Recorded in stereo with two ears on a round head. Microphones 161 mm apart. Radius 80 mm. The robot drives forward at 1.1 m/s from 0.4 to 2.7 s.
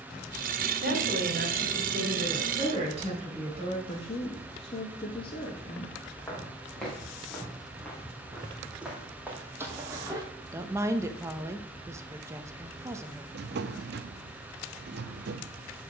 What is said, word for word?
Naturally enough, you considered a further attempt to be adored when you served the dessert, right? Don't mind it, Polly, whispered Jasper, presently.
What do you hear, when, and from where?
0.8 s a woman speaking: 60° right (ahead or behind), 3 m; by 3.8 s 35° right (ahead or behind), 4.5 m
3.9 s a woman speaking: 30° left (ahead or behind), 1.5 m
6.3 s footsteps: 5° left (ahead or behind), 4 m; by 10.2 s 20° right (ahead or behind), 1.9 m
10.5 s a woman speaking: 15° right (ahead or behind), 0.9 m
13.3 s a drawer: 60° right (ahead or behind), 0.6 m